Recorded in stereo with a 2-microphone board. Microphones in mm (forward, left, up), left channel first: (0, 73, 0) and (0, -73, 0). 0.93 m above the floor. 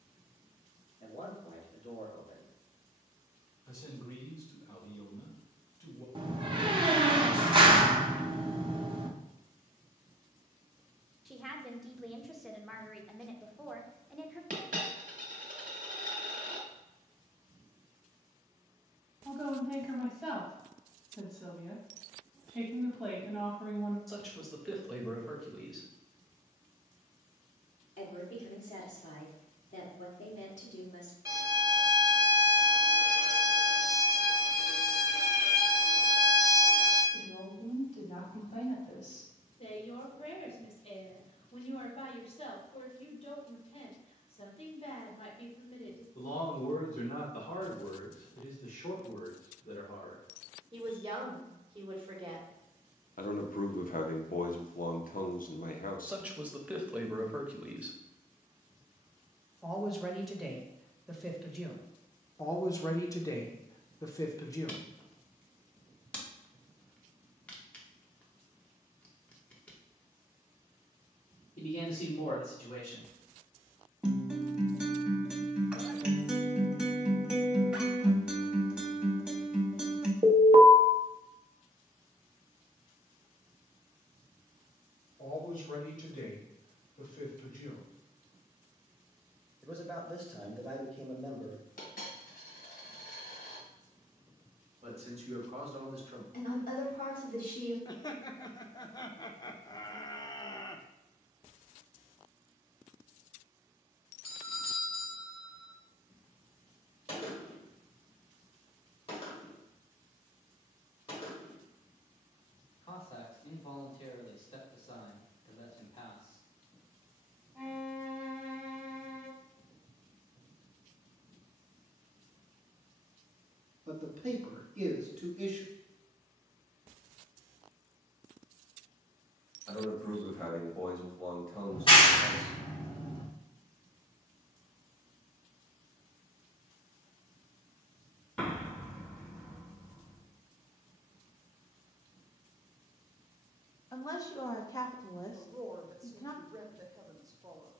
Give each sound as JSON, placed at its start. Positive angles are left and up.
{"t": 1.0, "sound": "a man speaking", "side_deg": 50, "distance_m": 1.3}
{"t": 3.7, "sound": "a man speaking", "side_deg": 20, "distance_m": 1.3}
{"t": 6.2, "sound": "a door slam", "side_deg": -35, "distance_m": 0.6}
{"t": 11.2, "sound": "a woman speaking", "side_deg": 0, "distance_m": 0.7}
{"t": 14.5, "sound": "a dropped coin", "side_deg": -65, "distance_m": 1.0}
{"t": 19.2, "sound": "a woman speaking", "side_deg": 5, "distance_m": 1.2}
{"t": 24.1, "sound": "a man speaking", "side_deg": 0, "distance_m": 1.2}
{"t": 28.0, "sound": "a woman speaking", "side_deg": 55, "distance_m": 1.8}
{"t": 31.2, "sound": "a violin", "side_deg": -25, "distance_m": 0.8}
{"t": 37.1, "sound": "a woman speaking", "side_deg": 50, "distance_m": 2.0}
{"t": 39.6, "sound": "a woman speaking", "side_deg": 45, "distance_m": 1.1}
{"t": 46.1, "sound": "a man speaking", "side_deg": 55, "distance_m": 2.0}
{"t": 50.7, "sound": "a woman speaking", "side_deg": -35, "distance_m": 1.1}
{"t": 53.2, "sound": "a man speaking", "side_deg": 70, "distance_m": 0.6}
{"t": 56.1, "sound": "a man speaking", "side_deg": -10, "distance_m": 0.7}
{"t": 59.6, "sound": "a man speaking", "side_deg": 0, "distance_m": 1.0}
{"t": 62.4, "sound": "a man speaking", "side_deg": 25, "distance_m": 0.7}
{"t": 64.7, "sound": "a camera shutter", "side_deg": 10, "distance_m": 0.8}
{"t": 71.6, "sound": "a man speaking", "side_deg": 50, "distance_m": 2.0}
{"t": 74.0, "sound": "a guitar", "side_deg": -10, "distance_m": 0.7}
{"t": 80.2, "sound": "an alarm", "side_deg": -50, "distance_m": 0.7}
{"t": 85.2, "sound": "a man speaking", "side_deg": 65, "distance_m": 1.8}
{"t": 89.6, "sound": "a man speaking", "side_deg": -5, "distance_m": 0.8}
{"t": 91.8, "sound": "a dropped coin", "side_deg": 75, "distance_m": 1.7}
{"t": 94.8, "sound": "a man speaking", "side_deg": -45, "distance_m": 1.2}
{"t": 96.3, "sound": "a woman speaking", "side_deg": 80, "distance_m": 1.7}
{"t": 97.8, "sound": "laughter", "side_deg": 30, "distance_m": 0.5}
{"t": 104.2, "sound": "a doorbell", "side_deg": 40, "distance_m": 1.2}
{"t": 107.1, "sound": "a gunshot", "side_deg": 40, "distance_m": 1.6}
{"t": 112.8, "sound": "a man speaking", "side_deg": 40, "distance_m": 1.7}
{"t": 117.5, "sound": "a violin", "side_deg": -10, "distance_m": 1.0}
{"t": 123.9, "sound": "a man speaking", "side_deg": -55, "distance_m": 1.1}
{"t": 129.7, "sound": "a man speaking", "side_deg": 15, "distance_m": 1.4}
{"t": 131.7, "sound": "a clap", "side_deg": 35, "distance_m": 1.2}
{"t": 138.4, "sound": "an explosion", "side_deg": 5, "distance_m": 0.8}
{"t": 143.9, "sound": "a woman speaking", "side_deg": 25, "distance_m": 0.6}
{"t": 145.3, "sound": "a woman speaking", "side_deg": -25, "distance_m": 0.8}